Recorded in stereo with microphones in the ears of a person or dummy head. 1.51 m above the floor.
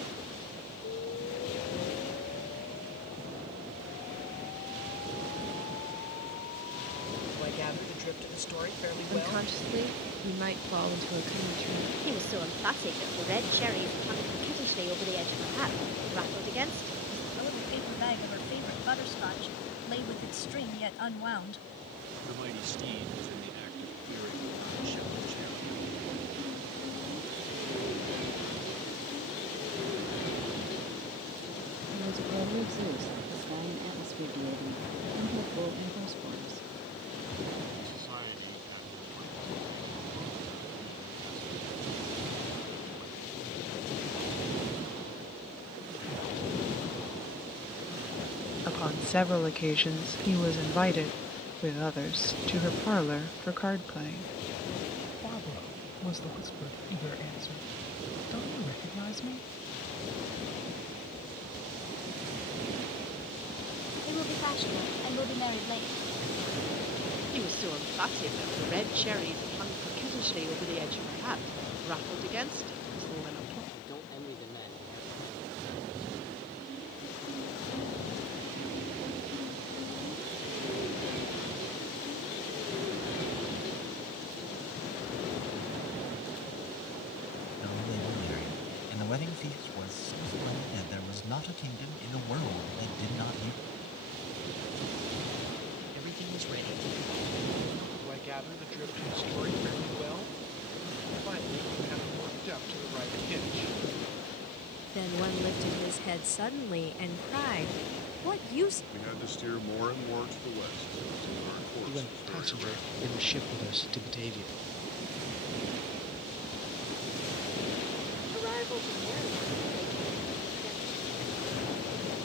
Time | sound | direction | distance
0.8 | an explosion | 55° left (ahead or behind) | ?
7.3 | a man speaking | 50° left (ahead or behind) | ?
9.1 | a woman speaking | 55° right (ahead or behind) | ?
12.1 | a woman speaking | 10° right (ahead or behind) | ?
17.4 | a woman speaking | 75° left (ahead or behind) | ?
22.3 | a man speaking | 65° right (ahead or behind) | ?
31.9 | a woman speaking | 35° right (ahead or behind) | ?
37.8 | a man speaking | 20° right (ahead or behind) | ?
48.6 | a woman speaking | 5° left (ahead or behind) | ?
55.2 | a woman speaking | 20° left (ahead or behind) | ?
64.1 | a woman speaking | 25° left (ahead or behind) | ?
67.3 | a woman speaking | 10° right (ahead or behind) | ?
73.7 | a man speaking | 20° left (ahead or behind) | ?
87.6 | a man speaking | 60° left (ahead or behind) | ?
95.9 | a man speaking | 80° right | ?
98.0 | a man speaking | 5° right (ahead or behind) | ?
105.0 | a woman speaking | 50° left (ahead or behind) | ?
108.9 | a man speaking | 65° left (ahead or behind) | ?
111.9 | a man speaking | 5° right (ahead or behind) | ?
118.3 | a woman speaking | 5° left (ahead or behind) | ?